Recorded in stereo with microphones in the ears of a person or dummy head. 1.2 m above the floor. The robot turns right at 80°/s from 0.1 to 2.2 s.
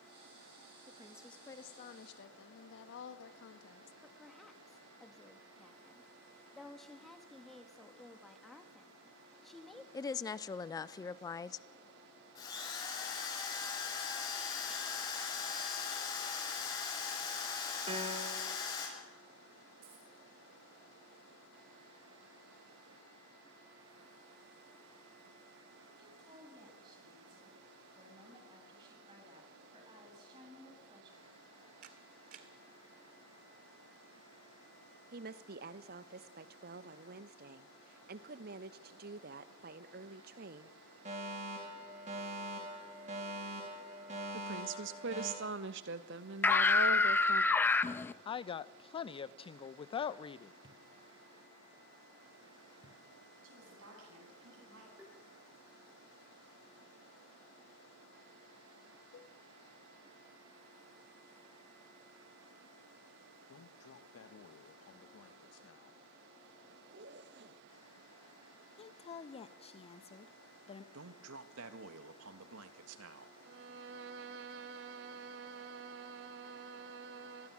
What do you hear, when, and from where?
0.9 s a woman speaking: 25° right, 2 m; by 3.9 s 80° left, 2 m
4.0 s a woman speaking: centre (ahead or behind), 1.9 m
9.9 s a woman speaking: 20° left (ahead or behind), 0.6 m
12.3 s a drill: 30° left (ahead or behind), 7 m
17.9 s a piano: 35° right (ahead or behind), 1.9 m
19.8 s a dropped coin: 55° right (ahead or behind), 4 m
26.0 s a woman speaking: 20° right (ahead or behind), 8 m
31.8 s a camera shutter: 55° right (ahead or behind), 1.6 m
35.1 s a woman speaking: 50° right (ahead or behind), 1.0 m
41.0 s a fire alarm: 35° right (ahead or behind), 4 m
44.3 s a woman speaking: 65° right (ahead or behind), 1.1 m
46.4 s a scream: 15° left (ahead or behind), 1.0 m
48.2 s a woman speaking: 25° left (ahead or behind), 0.7 m
50.6 s a thud: 30° right (ahead or behind), 1.5 m
53.4 s a woman speaking: 75° right (ahead or behind), 9.5 m
55.0 s tapping: 5° right (ahead or behind), 8.5 m
59.1 s a cowbell: 55° left (ahead or behind), 1.3 m
63.5 s a man speaking: 75° left (ahead or behind), 1.4 m
66.9 s a zipper: 55° right (ahead or behind), 1.2 m
68.8 s a woman speaking: 30° left (ahead or behind), 1.2 m
70.9 s a man speaking: 75° right (ahead or behind), 1.6 m
73.4 s a violin: 65° right (ahead or behind), 1.1 m